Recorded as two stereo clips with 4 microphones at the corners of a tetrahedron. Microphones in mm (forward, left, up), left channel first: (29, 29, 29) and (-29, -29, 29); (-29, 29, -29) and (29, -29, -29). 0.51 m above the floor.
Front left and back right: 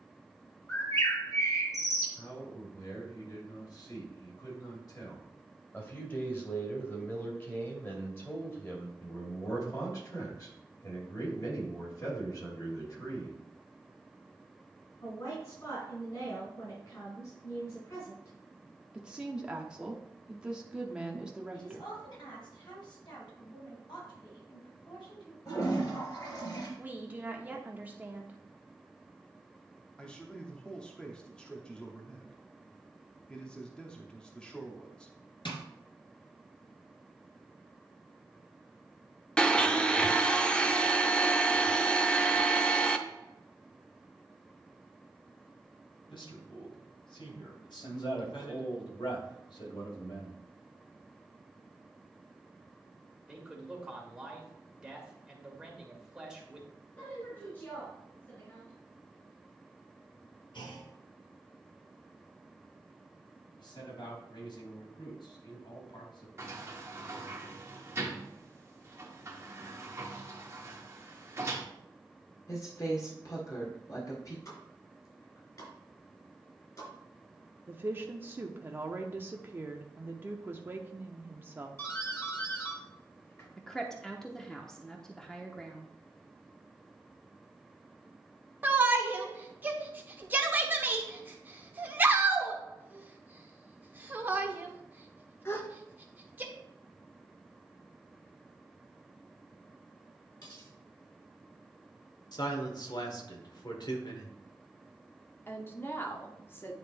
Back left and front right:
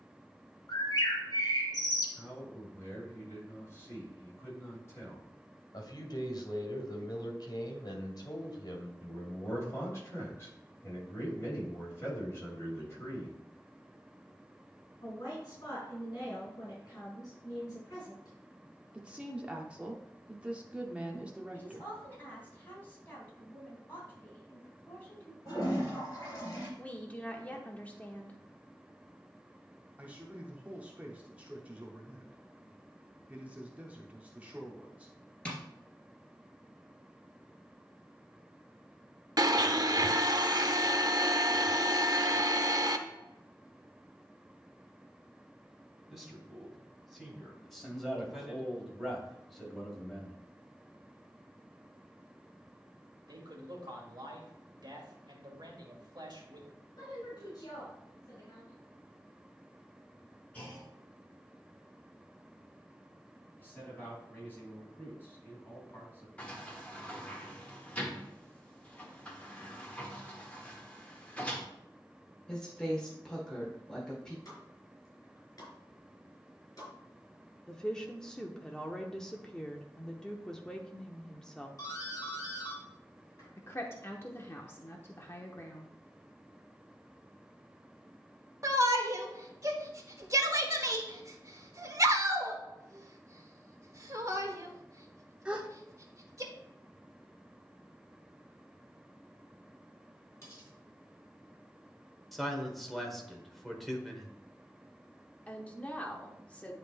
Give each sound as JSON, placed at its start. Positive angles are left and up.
{"t": 0.7, "sound": "a bird", "azimuth_deg": 95, "distance_m": 2.0}
{"t": 2.2, "sound": "a man speaking", "azimuth_deg": 80, "distance_m": 3.0}
{"t": 5.7, "sound": "a man speaking", "azimuth_deg": 110, "distance_m": 2.0}
{"t": 9.0, "sound": "a man speaking", "azimuth_deg": 80, "distance_m": 3.0}
{"t": 15.0, "sound": "a woman speaking", "azimuth_deg": 85, "distance_m": 4.0}
{"t": 18.9, "sound": "a woman speaking", "azimuth_deg": -75, "distance_m": 0.7}
{"t": 21.5, "sound": "a woman speaking", "azimuth_deg": 70, "distance_m": 3.0}
{"t": 25.4, "sound": "a toilet flushing", "azimuth_deg": 85, "distance_m": 4.0}
{"t": 26.8, "sound": "a woman speaking", "azimuth_deg": 180, "distance_m": 1.1}
{"t": 30.0, "sound": "a man speaking", "azimuth_deg": -15, "distance_m": 0.9}
{"t": 35.5, "sound": "tapping", "azimuth_deg": 60, "distance_m": 2.5}
{"t": 39.4, "sound": "a blender", "azimuth_deg": -30, "distance_m": 0.5}
{"t": 46.1, "sound": "a man speaking", "azimuth_deg": 45, "distance_m": 3.0}
{"t": 47.6, "sound": "a man speaking", "azimuth_deg": 45, "distance_m": 2.5}
{"t": 53.3, "sound": "a man speaking", "azimuth_deg": -55, "distance_m": 1.9}
{"t": 57.0, "sound": "a woman speaking", "azimuth_deg": 105, "distance_m": 3.0}
{"t": 60.5, "sound": "a clunk", "azimuth_deg": 60, "distance_m": 3.5}
{"t": 63.6, "sound": "a man speaking", "azimuth_deg": 70, "distance_m": 3.0}
{"t": 66.4, "sound": "a sliding door", "azimuth_deg": -165, "distance_m": 1.3}
{"t": 72.5, "sound": "a woman speaking", "azimuth_deg": 60, "distance_m": 1.8}
{"t": 74.5, "sound": "a pop", "azimuth_deg": 90, "distance_m": 4.0}
{"t": 77.7, "sound": "a woman speaking", "azimuth_deg": -155, "distance_m": 0.7}
{"t": 81.8, "sound": "a doorbell", "azimuth_deg": 95, "distance_m": 2.5}
{"t": 83.6, "sound": "a woman speaking", "azimuth_deg": 125, "distance_m": 0.8}
{"t": 88.6, "sound": "a shout", "azimuth_deg": -75, "distance_m": 1.1}
{"t": 95.5, "sound": "a gasp", "azimuth_deg": 20, "distance_m": 0.8}
{"t": 100.4, "sound": "cutlery clinking", "azimuth_deg": 80, "distance_m": 3.5}
{"t": 102.3, "sound": "a man speaking", "azimuth_deg": 45, "distance_m": 1.3}
{"t": 105.5, "sound": "a woman speaking", "azimuth_deg": 80, "distance_m": 1.0}